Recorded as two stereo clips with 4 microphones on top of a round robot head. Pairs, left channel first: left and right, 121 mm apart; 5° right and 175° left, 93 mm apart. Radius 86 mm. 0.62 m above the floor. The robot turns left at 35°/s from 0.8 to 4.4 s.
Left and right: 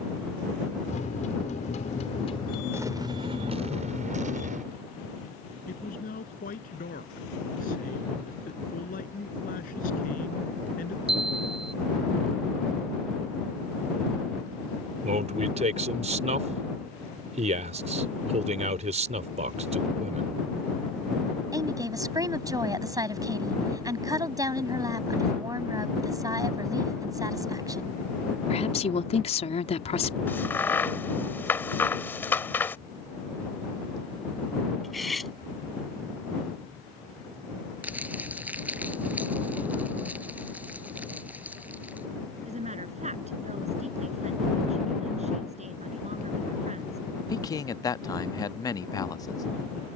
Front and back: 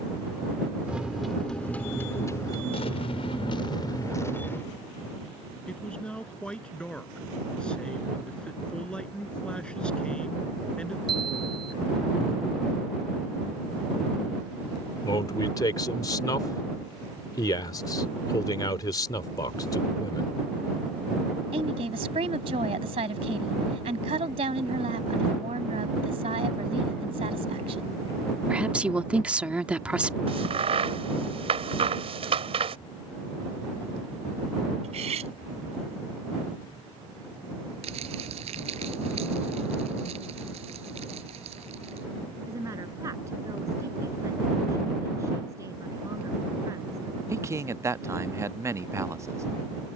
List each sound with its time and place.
0.9 s a microwave: 95° left; by 2.6 s 35° left
2.7 s an explosion: 20° right; by 4.7 s 75° right
5.7 s a man speaking: 75° left
11.1 s a chime: 135° right
15.0 s a man speaking: 60° right
21.5 s a woman speaking: 150° right
28.5 s a woman speaking: 100° left
30.3 s a crack: 165° left
34.8 s cutlery clinking: straight behind
37.8 s crumpling: 165° right
42.5 s a woman speaking: 120° right
47.3 s a man speaking: 135° left